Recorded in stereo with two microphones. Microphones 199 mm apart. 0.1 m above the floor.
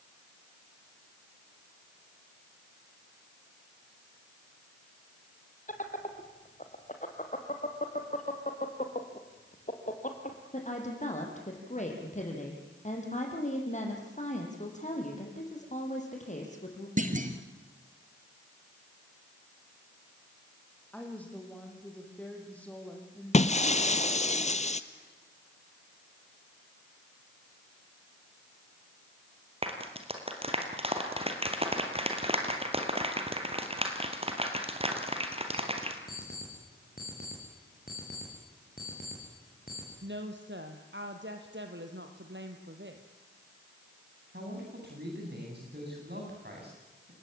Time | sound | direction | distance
5.7 | laughter | 40° left (ahead or behind) | 3 m
10.5 | a woman speaking | 35° left (ahead or behind) | 4.5 m
17.0 | a clunk | 40° right (ahead or behind) | 1.9 m
20.9 | a woman speaking | 5° left (ahead or behind) | 5 m
23.3 | breaking glass | 35° left (ahead or behind) | 0.8 m
29.6 | a clap | 30° right (ahead or behind) | 2.5 m
36.1 | an alarm clock | 50° left (ahead or behind) | 6 m
40.0 | a woman speaking | 65° right (ahead or behind) | 2.5 m
44.3 | a man speaking | 55° right (ahead or behind) | 10 m